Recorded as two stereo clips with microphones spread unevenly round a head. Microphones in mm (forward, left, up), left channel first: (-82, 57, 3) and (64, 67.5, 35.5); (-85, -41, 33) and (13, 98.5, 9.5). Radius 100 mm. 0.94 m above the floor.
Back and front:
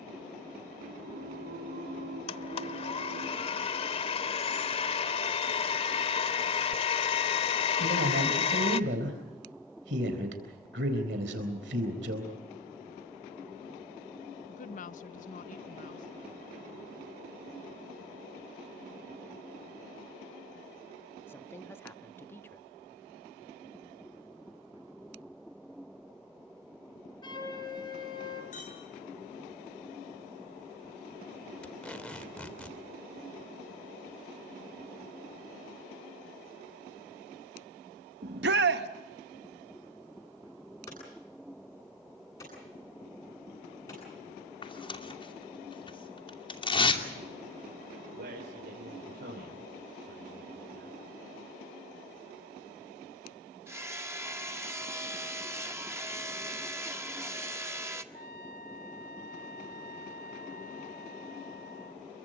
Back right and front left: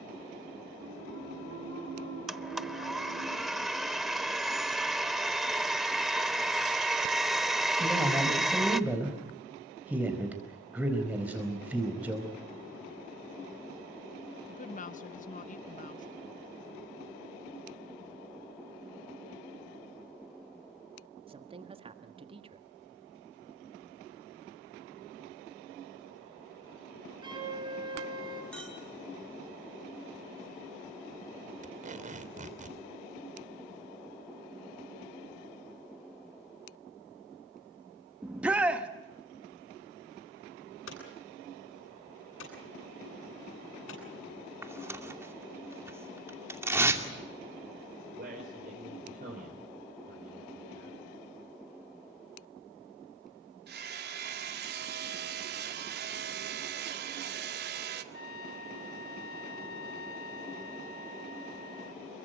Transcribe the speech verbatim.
"Yeah, that is for you, brother," he added, grinning at his own feeble joke. A good mouse is a small evil mouse. Something has happened to Dietrich. Where is he taking the plutonium? Scientists asked.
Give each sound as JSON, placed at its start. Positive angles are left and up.
{"t": 0.8, "sound": "singing", "azimuth_deg": 20, "distance_m": 8.5}
{"t": 2.3, "sound": "a blender", "azimuth_deg": 160, "distance_m": 0.7}
{"t": 7.8, "sound": "a man speaking", "azimuth_deg": -30, "distance_m": 4.0}
{"t": 14.5, "sound": "a woman speaking", "azimuth_deg": -170, "distance_m": 0.7}
{"t": 21.3, "sound": "a woman speaking", "azimuth_deg": 110, "distance_m": 1.4}
{"t": 27.2, "sound": "a flute", "azimuth_deg": 120, "distance_m": 4.5}
{"t": 28.5, "sound": "a clink", "azimuth_deg": 150, "distance_m": 7.0}
{"t": 31.6, "sound": "tape being pulled", "azimuth_deg": 100, "distance_m": 2.5}
{"t": 38.2, "sound": "a shout", "azimuth_deg": -25, "distance_m": 0.9}
{"t": 40.9, "sound": "hammering", "azimuth_deg": -100, "distance_m": 9.5}
{"t": 44.6, "sound": "tearing paper", "azimuth_deg": 130, "distance_m": 2.5}
{"t": 48.2, "sound": "a man speaking", "azimuth_deg": 5, "distance_m": 4.5}
{"t": 53.7, "sound": "hammering", "azimuth_deg": 80, "distance_m": 1.6}
{"t": 58.1, "sound": "a trumpet", "azimuth_deg": -120, "distance_m": 0.7}